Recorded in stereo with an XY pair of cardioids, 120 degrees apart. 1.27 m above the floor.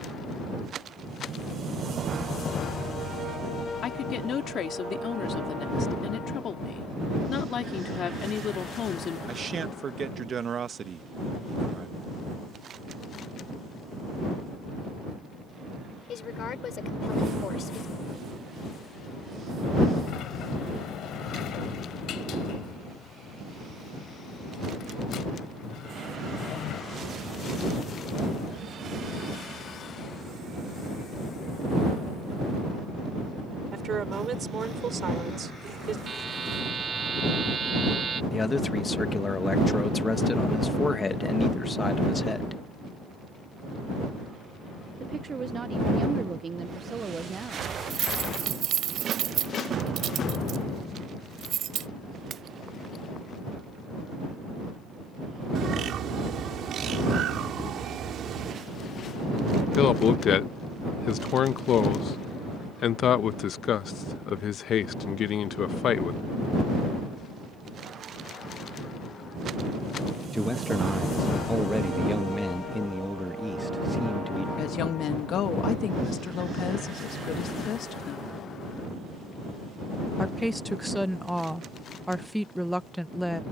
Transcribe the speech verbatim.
I could get no trace of the owners of the nest, and it troubled me, not liking to have any little homes in... I shan't forget your generosity. His regard was a compelling force. After a moment's mournful silence, his... The other three circular electrodes rested on his forehead and either side of his head. The picture was not even younger looking than Priscilla was now. Philip looked at his torn clothes and thought with disgust of his haste in getting into a fight with him. To Western eyes, already the young men in the older East seemed to be... As young men go, I think Mister Lopez is as good as the best of them. Our pace took sudden awe, our feet reluctant led.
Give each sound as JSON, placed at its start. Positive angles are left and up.
{"t": 3.8, "sound": "a woman speaking", "azimuth_deg": 50}
{"t": 9.3, "sound": "a man speaking", "azimuth_deg": -40}
{"t": 16.1, "sound": "a woman speaking", "azimuth_deg": 50}
{"t": 20.1, "sound": "a sliding door", "azimuth_deg": 65}
{"t": 33.7, "sound": "a woman speaking", "azimuth_deg": -40}
{"t": 36.1, "sound": "a buzzer", "azimuth_deg": -35}
{"t": 38.3, "sound": "a man speaking", "azimuth_deg": 25}
{"t": 45.0, "sound": "a woman speaking", "azimuth_deg": -35}
{"t": 47.9, "sound": "keys jangling", "azimuth_deg": -60}
{"t": 52.3, "sound": "a pop", "azimuth_deg": -45}
{"t": 55.5, "sound": "a bird", "azimuth_deg": -55}
{"t": 59.7, "sound": "a man speaking", "azimuth_deg": 55}
{"t": 70.3, "sound": "a man speaking", "azimuth_deg": 5}
{"t": 74.6, "sound": "a woman speaking", "azimuth_deg": 60}
{"t": 80.2, "sound": "a woman speaking", "azimuth_deg": 0}